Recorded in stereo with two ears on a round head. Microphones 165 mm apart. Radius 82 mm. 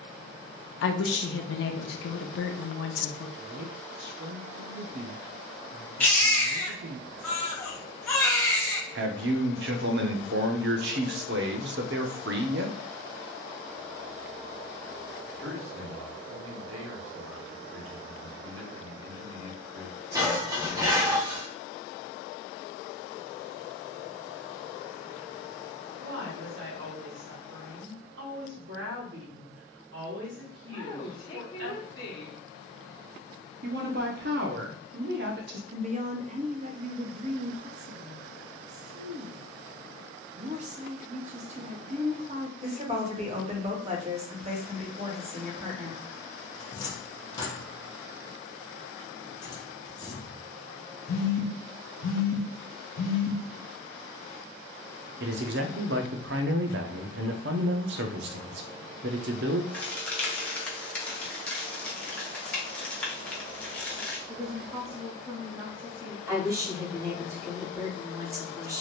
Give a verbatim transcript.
I wish she had been able to go to Burton once in a while. Have you gentlemen informed your chief slaves that they are free yet? Why was I always suffering, always browbeaten, always accused? Oh, take me with thee. You want to buy power? We have it just beyond any that you would dream possible. See, your sight reaches to identify. Mister Balderby opened both ledgers and placed them before his senior partner. It is exactly like the primary value and the fundamental circumstance that its ability. It was impossible for me not to see. I wish she had been able to go to Burton once before she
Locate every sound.
0.8 s a woman speaking: 70° left (ahead or behind), 0.6 m
3.4 s a man speaking: 70° right (ahead or behind), 0.5 m
6.0 s a baby crying: 10° left (ahead or behind), 0.7 m
8.9 s a man speaking: 65° right (ahead or behind), 0.6 m
15.4 s a man speaking: 85° right, 1.4 m
20.1 s dishes clattering: 20° right (ahead or behind), 0.9 m
26.0 s a woman speaking: 75° right (ahead or behind), 1.5 m
30.7 s a woman speaking: 20° left (ahead or behind), 0.9 m
33.6 s a woman speaking: 55° right (ahead or behind), 0.7 m
35.7 s a woman speaking: 40° right (ahead or behind), 0.5 m
42.6 s a woman speaking: 35° right (ahead or behind), 1.3 m
46.6 s a cupboard door: 20° left (ahead or behind), 0.9 m
51.1 s a phone buzzing: 50° left (ahead or behind), 0.7 m
55.2 s a man speaking: 70° right (ahead or behind), 0.6 m
59.7 s a crack: 5° left (ahead or behind), 0.9 m
64.3 s a woman speaking: 15° right (ahead or behind), 0.8 m
66.3 s a woman speaking: 15° right (ahead or behind), 1.3 m